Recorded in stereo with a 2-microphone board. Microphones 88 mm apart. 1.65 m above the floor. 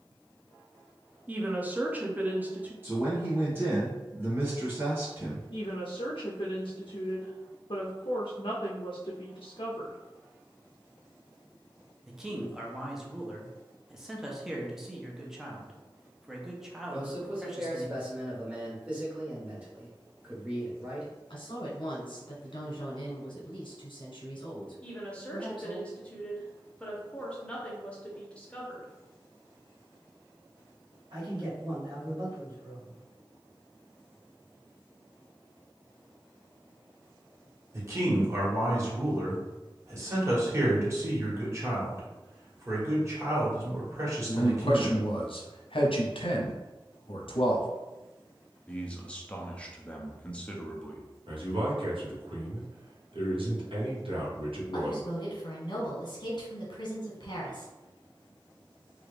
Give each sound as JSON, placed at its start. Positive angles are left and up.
{"t": 1.3, "sound": "a woman speaking", "side_deg": -20, "distance_m": 0.5}
{"t": 2.8, "sound": "a man speaking", "side_deg": -20, "distance_m": 1.7}
{"t": 5.5, "sound": "a woman speaking", "side_deg": 70, "distance_m": 0.5}
{"t": 12.1, "sound": "a man speaking", "side_deg": -5, "distance_m": 0.7}
{"t": 16.9, "sound": "a man speaking", "side_deg": -15, "distance_m": 1.2}
{"t": 21.3, "sound": "a woman speaking", "side_deg": 60, "distance_m": 1.2}
{"t": 24.8, "sound": "a woman speaking", "side_deg": 15, "distance_m": 1.0}
{"t": 31.1, "sound": "a man speaking", "side_deg": -55, "distance_m": 1.8}
{"t": 37.7, "sound": "a man speaking", "side_deg": -30, "distance_m": 1.4}
{"t": 44.3, "sound": "a man speaking", "side_deg": 80, "distance_m": 0.8}
{"t": 48.7, "sound": "a man speaking", "side_deg": 15, "distance_m": 0.6}
{"t": 51.3, "sound": "a man speaking", "side_deg": -80, "distance_m": 1.0}
{"t": 54.7, "sound": "a woman speaking", "side_deg": 55, "distance_m": 1.2}